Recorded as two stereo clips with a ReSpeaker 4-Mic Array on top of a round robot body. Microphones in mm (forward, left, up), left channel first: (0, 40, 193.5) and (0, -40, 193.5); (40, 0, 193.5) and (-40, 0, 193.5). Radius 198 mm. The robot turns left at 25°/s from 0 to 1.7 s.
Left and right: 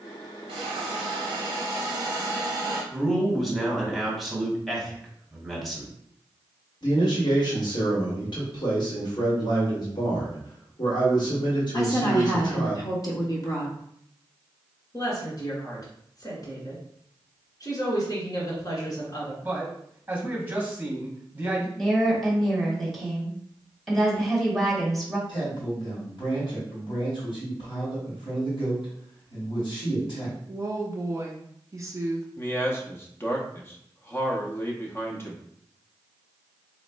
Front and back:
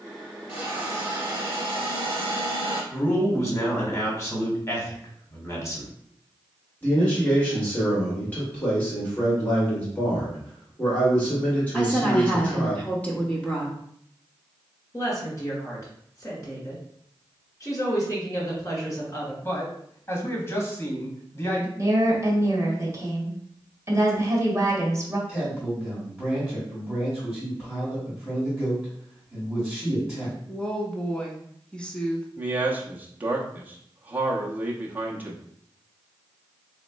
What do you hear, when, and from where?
0.5 s a hiss: 110° right, 0.6 m; by 2.8 s 140° right, 0.6 m
2.9 s a man speaking: straight ahead, 1.5 m
6.8 s a man speaking: 75° left, 1.8 m
11.7 s a woman speaking: 70° left, 1.5 m
14.9 s a woman speaking: 55° left, 2 m
19.4 s a man speaking: 35° right, 1.5 m
21.8 s a woman speaking: 175° left, 1.6 m
25.3 s a man speaking: 100° left, 2 m
30.5 s a woman speaking: 70° right, 1.2 m
32.4 s a man speaking: 130° left, 0.9 m